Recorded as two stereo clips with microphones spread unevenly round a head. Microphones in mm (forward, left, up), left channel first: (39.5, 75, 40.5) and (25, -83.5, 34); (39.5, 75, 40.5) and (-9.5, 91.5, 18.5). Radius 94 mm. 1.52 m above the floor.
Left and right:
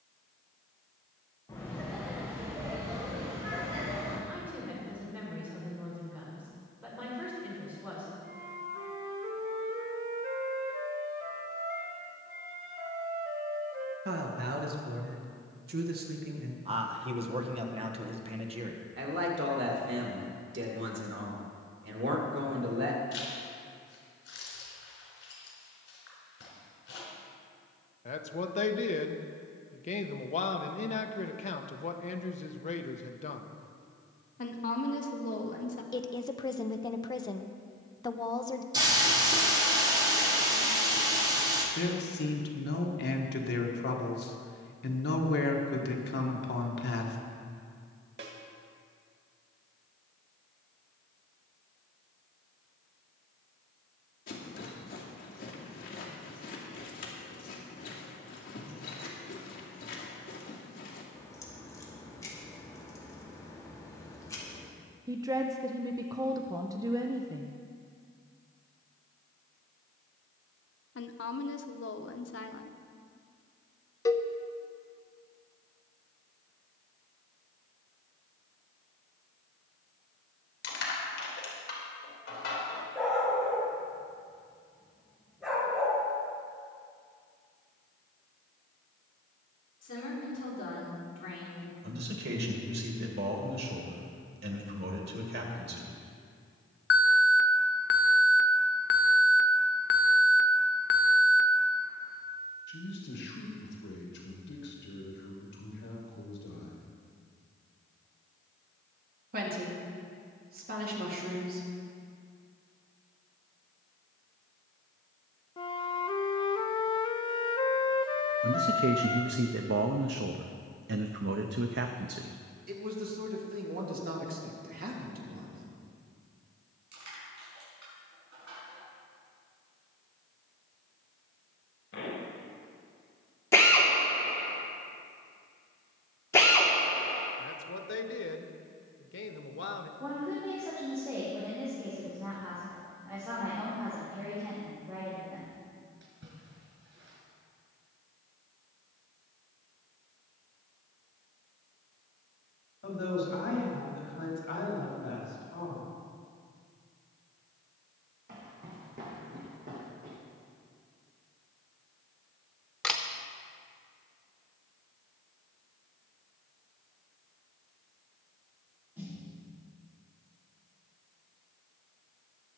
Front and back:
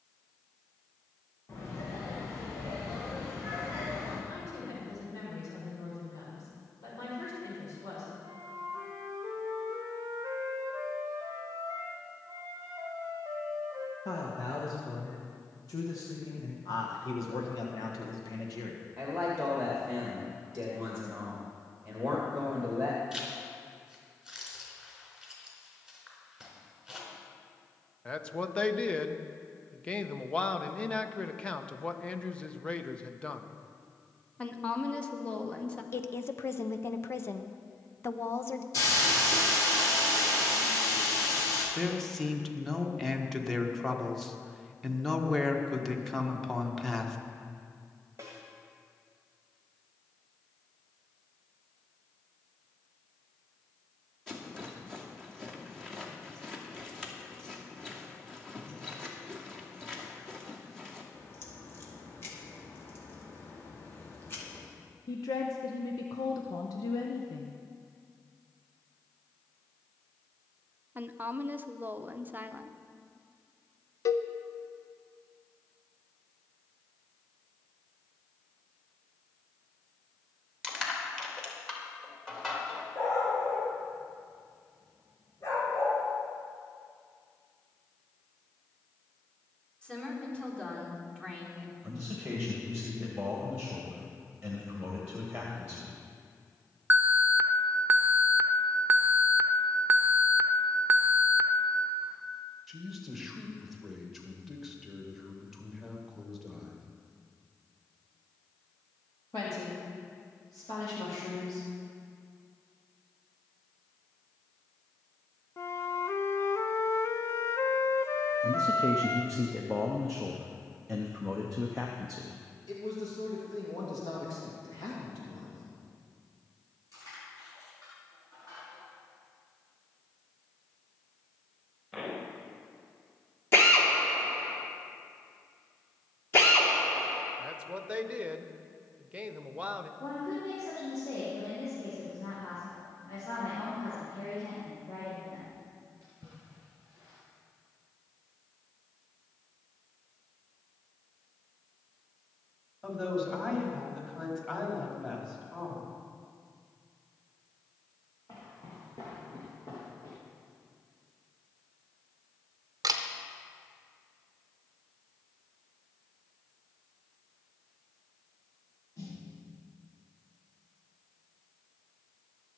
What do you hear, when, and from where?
1.5 s laughter: 15° left, 1.5 m; by 4.2 s 45° right, 3.5 m
4.3 s a woman speaking: 15° right, 5 m
8.2 s a flute: 125° right, 1.7 m
14.1 s a man speaking: 70° right, 1.4 m
16.6 s a man speaking: 40° right, 1.2 m
19.0 s a man speaking: 115° right, 2 m
23.1 s a zipper: 70° left, 4.5 m
28.1 s a man speaking: 40° left, 0.9 m
34.4 s a woman speaking: 45° left, 1.5 m
35.9 s a woman speaking: 20° left, 0.8 m
38.7 s a hiss: 30° right, 2.5 m
41.7 s a man speaking: 65° left, 1.6 m
48.2 s a snare drum: 130° right, 1.7 m
54.3 s a rattle: 50° left, 2.5 m
61.1 s a crack: 15° left, 2.5 m
65.1 s a woman speaking: 25° right, 0.7 m
71.0 s a woman speaking: 95° left, 0.8 m
74.0 s a cowbell: 15° left, 0.7 m
80.6 s crushing: 65° left, 3 m
83.0 s a dog barking: 5° right, 5.5 m
89.8 s a woman speaking: 50° left, 4.5 m
91.8 s a man speaking: 120° right, 2.5 m
96.9 s an alarm: 100° left, 1.0 m
102.7 s a man speaking: 75° left, 1.9 m
109.3 s a woman speaking: 65° right, 2.5 m
115.6 s a flute: 25° left, 0.6 m
118.4 s a man speaking: 115° right, 0.5 m
122.7 s a man speaking: 65° right, 2.5 m
126.9 s crushing: 80° right, 5.5 m
131.9 s a pop: 65° left, 3 m
133.5 s a drill: 10° left, 3 m
137.4 s a man speaking: 90° left, 1.1 m
140.0 s a woman speaking: 20° right, 3 m
146.0 s a splash: 120° right, 4.5 m
152.8 s a woman speaking: 65° left, 4.5 m
158.3 s footsteps: 60° right, 3.5 m
162.8 s a camera shutter: 170° left, 0.6 m
169.0 s a snare drum: 15° right, 4.5 m